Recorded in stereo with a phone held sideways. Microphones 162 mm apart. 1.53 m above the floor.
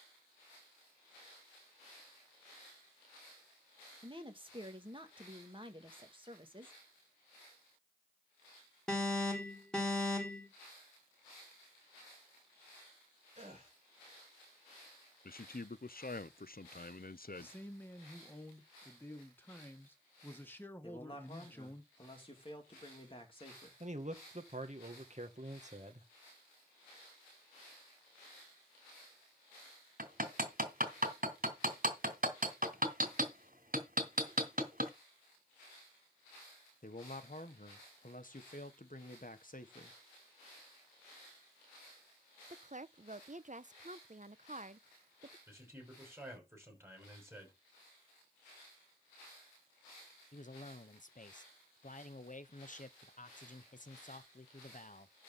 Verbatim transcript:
A man of spirit is not to be reminded of such services. Mister T-Brick was silent for some time and then said, The same man who owned the Daily Times was a shareholder in Joan. Unless you fail to bring me back safely. Then he looked the party over carefully and said, They will not harm her unless you fail to bring me back safely. The clerk wrote the address promptly on a card. Mister T-Brick was silent for some time and then said, He was alone in space, gliding away from the ship with oxygen hissing softly through the valve.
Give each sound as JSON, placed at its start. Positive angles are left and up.
{"t": 4.0, "sound": "a woman speaking", "side_deg": -30, "distance_m": 1.8}
{"t": 8.9, "sound": "an alarm", "side_deg": 5, "distance_m": 4.0}
{"t": 13.3, "sound": "a gasp", "side_deg": -40, "distance_m": 4.5}
{"t": 15.2, "sound": "a man speaking", "side_deg": 65, "distance_m": 0.6}
{"t": 17.4, "sound": "a man speaking", "side_deg": 15, "distance_m": 1.4}
{"t": 20.8, "sound": "a man speaking", "side_deg": 35, "distance_m": 3.0}
{"t": 23.8, "sound": "a man speaking", "side_deg": -45, "distance_m": 1.5}
{"t": 30.0, "sound": "hammering", "side_deg": -60, "distance_m": 2.5}
{"t": 36.8, "sound": "a man speaking", "side_deg": 55, "distance_m": 1.3}
{"t": 42.5, "sound": "a woman speaking", "side_deg": -50, "distance_m": 0.6}
{"t": 45.5, "sound": "a man speaking", "side_deg": -15, "distance_m": 5.5}
{"t": 50.3, "sound": "a man speaking", "side_deg": 50, "distance_m": 0.9}